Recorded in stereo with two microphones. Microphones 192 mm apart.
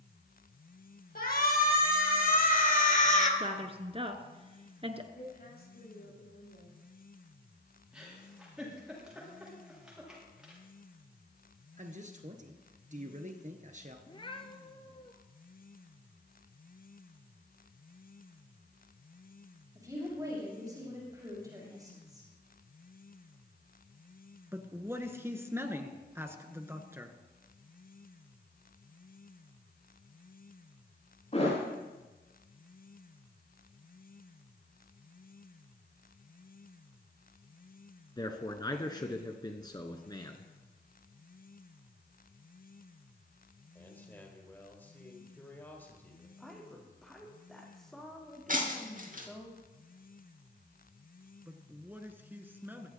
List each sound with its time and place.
1.1 s a shout: 55° left (ahead or behind), 4.5 m; by 3.3 s 45° left (ahead or behind), 3 m
3.4 s a woman speaking: 30° right (ahead or behind), 1.2 m
5.2 s a woman speaking: 55° left (ahead or behind), 8 m
7.9 s a giggle: 5° right (ahead or behind), 7 m
11.8 s a man speaking: 45° right (ahead or behind), 1.4 m
14.1 s a cat meowing: 30° left (ahead or behind), 1.1 m
19.8 s a woman speaking: 20° right (ahead or behind), 7 m
24.5 s a man speaking: 15° right (ahead or behind), 1.4 m
31.3 s a thud: 35° left (ahead or behind), 7.5 m
38.2 s a man speaking: 25° left (ahead or behind), 1.1 m
43.8 s a man speaking: 10° left (ahead or behind), 4 m
46.4 s a woman speaking: centre (ahead or behind), 4.5 m
48.5 s breaking glass: 45° right (ahead or behind), 3 m
51.5 s a man speaking: 10° right (ahead or behind), 1.2 m